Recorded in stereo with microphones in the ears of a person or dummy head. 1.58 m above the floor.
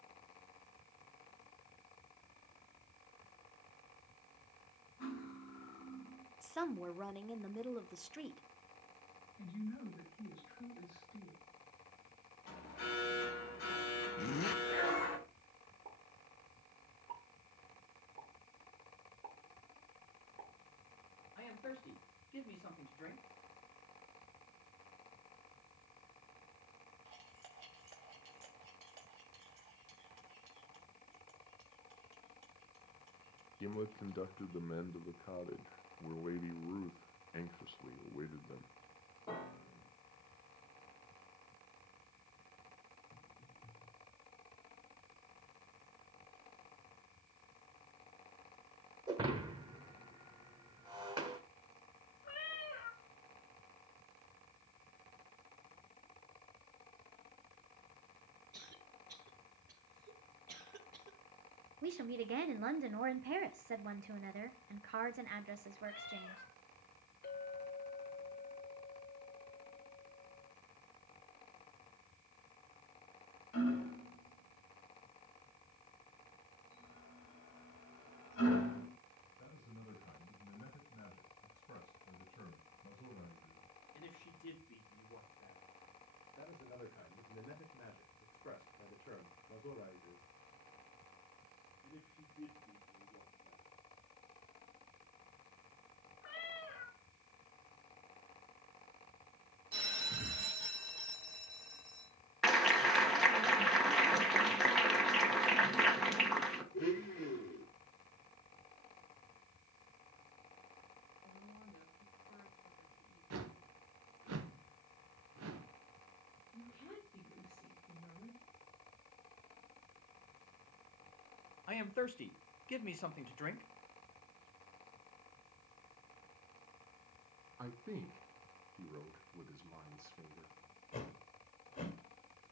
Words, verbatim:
Some were running in the middle of the street. And you know that he is true as steel. I am thirsty. Give me something to drink. Gimlet conducted the men to the cottage, where Lady Ruth anxiously awaited them. "We shall meet again in London or in Paris," said one to another, and cards and addresses were exchanged. That is another kind of mimetic magic expressed by the term Mazorazir. And if she did beat me, what then? That is another kind of mimetic magic expressed by the term Mazorazir. And if she did beat me, what then? You can't be Lucy, he murmured. I am thirsty. Give me something to drink. I think, he wrote with his mind's finger,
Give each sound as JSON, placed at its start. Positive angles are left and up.
{"t": 5.0, "sound": "cutlery clinking", "side_deg": 50, "distance_m": 6.5}
{"t": 6.4, "sound": "a woman speaking", "side_deg": 0, "distance_m": 0.8}
{"t": 9.4, "sound": "a woman speaking", "side_deg": 65, "distance_m": 6.5}
{"t": 12.5, "sound": "an alarm", "side_deg": 55, "distance_m": 6.5}
{"t": 14.2, "sound": "a zipper", "side_deg": 55, "distance_m": 0.9}
{"t": 15.8, "sound": "a pop", "side_deg": -50, "distance_m": 2.5}
{"t": 21.4, "sound": "a man speaking", "side_deg": 45, "distance_m": 4.0}
{"t": 27.1, "sound": "cutlery clinking", "side_deg": -40, "distance_m": 1.3}
{"t": 33.6, "sound": "a man speaking", "side_deg": 25, "distance_m": 0.5}
{"t": 39.3, "sound": "a piano", "side_deg": 25, "distance_m": 3.5}
{"t": 43.1, "sound": "footsteps", "side_deg": 40, "distance_m": 2.5}
{"t": 49.1, "sound": "breaking glass", "side_deg": -25, "distance_m": 1.5}
{"t": 52.2, "sound": "a cat meowing", "side_deg": 50, "distance_m": 3.0}
{"t": 58.5, "sound": "a cough", "side_deg": -55, "distance_m": 2.0}
{"t": 61.8, "sound": "a woman speaking", "side_deg": -55, "distance_m": 0.7}
{"t": 65.8, "sound": "a cat meowing", "side_deg": 60, "distance_m": 3.5}
{"t": 67.2, "sound": "a clink", "side_deg": 55, "distance_m": 1.4}
{"t": 73.5, "sound": "hammering", "side_deg": 70, "distance_m": 7.0}
{"t": 79.4, "sound": "a man speaking", "side_deg": 40, "distance_m": 8.0}
{"t": 83.9, "sound": "a man speaking", "side_deg": 65, "distance_m": 3.0}
{"t": 86.4, "sound": "a man speaking", "side_deg": 45, "distance_m": 4.5}
{"t": 91.8, "sound": "a man speaking", "side_deg": 20, "distance_m": 3.5}
{"t": 96.2, "sound": "a cat meowing", "side_deg": 60, "distance_m": 4.5}
{"t": 99.7, "sound": "a bell", "side_deg": -30, "distance_m": 2.5}
{"t": 102.4, "sound": "a clap", "side_deg": 0, "distance_m": 1.5}
{"t": 106.7, "sound": "a blender", "side_deg": 55, "distance_m": 6.0}
{"t": 111.2, "sound": "a woman speaking", "side_deg": 75, "distance_m": 5.5}
{"t": 113.3, "sound": "a whoosh", "side_deg": -85, "distance_m": 1.3}
{"t": 116.5, "sound": "a woman speaking", "side_deg": 20, "distance_m": 3.5}
{"t": 121.7, "sound": "a man speaking", "side_deg": 45, "distance_m": 0.9}
{"t": 127.6, "sound": "a man speaking", "side_deg": -15, "distance_m": 0.8}
{"t": 130.9, "sound": "a whoosh", "side_deg": 40, "distance_m": 2.0}